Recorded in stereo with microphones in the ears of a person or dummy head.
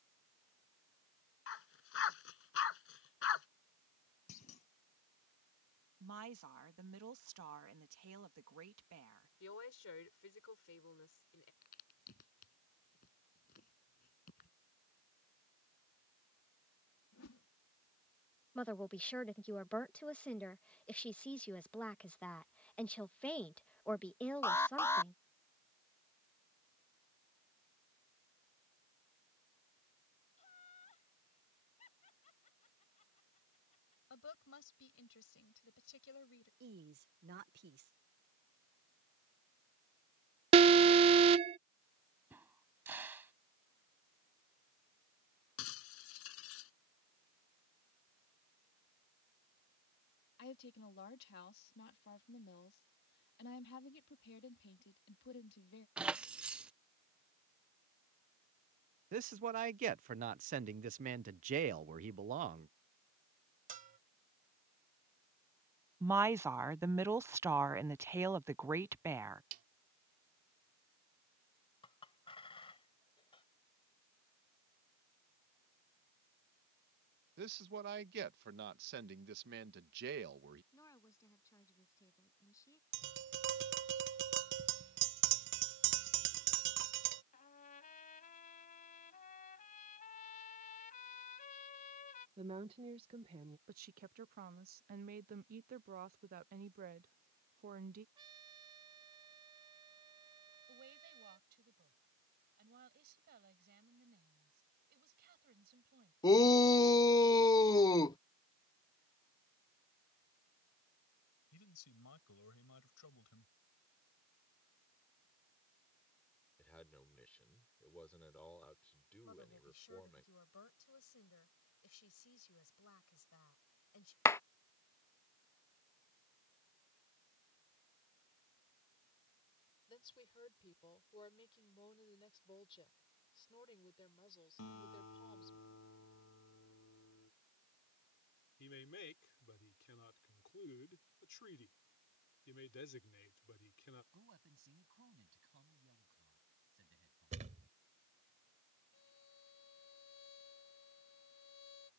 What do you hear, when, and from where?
1.5 s a dog barking: 75° left (ahead or behind)
4.3 s a clunk: 40° left (ahead or behind)
6.0 s a woman speaking: 75° right (ahead or behind)
9.4 s a woman speaking: 70° left (ahead or behind)
11.6 s a crack: 50° left (ahead or behind)
17.1 s a whoosh: 90° left
18.6 s a woman speaking: 5° left (ahead or behind)
24.4 s an alarm: 15° left (ahead or behind)
30.4 s laughter: 35° left (ahead or behind)
34.1 s a woman speaking: 70° left (ahead or behind)
36.6 s a woman speaking: 55° right (ahead or behind)
40.5 s an alarm: 30° right (ahead or behind)
42.3 s a crack: 10° right (ahead or behind)
45.6 s breaking glass: 80° left
50.4 s a woman speaking: 55° left (ahead or behind)
56.0 s keys jangling: 5° right (ahead or behind)
59.1 s a man speaking: 40° right (ahead or behind)
63.7 s a bell: 40° right (ahead or behind)
66.0 s a woman speaking: 10° right (ahead or behind)
69.5 s a snare drum: 45° right (ahead or behind)
71.8 s a clink: 25° left (ahead or behind)
77.4 s a man speaking: 55° right (ahead or behind)
80.7 s a woman speaking: 20° left (ahead or behind)
82.9 s tapping: 60° right (ahead or behind)
87.3 s a trumpet: 45° left (ahead or behind)
92.4 s a woman speaking: 30° right (ahead or behind)
93.7 s a woman speaking: 45° right (ahead or behind)
98.2 s a trumpet: 25° right (ahead or behind)
100.7 s a woman speaking: 50° right (ahead or behind)
106.2 s a shout: 20° left (ahead or behind)
111.5 s a man speaking: 80° left
116.6 s a man speaking: 5° left (ahead or behind)
119.2 s a woman speaking: 80° left
124.2 s a clap: 15° left (ahead or behind)
129.9 s a woman speaking: 30° left (ahead or behind)
134.6 s a guitar: 80° left
138.6 s a man speaking: 60° left (ahead or behind)
144.1 s a man speaking: 65° right (ahead or behind)
147.3 s a thud: 35° right (ahead or behind)
148.9 s a violin: 65° left (ahead or behind)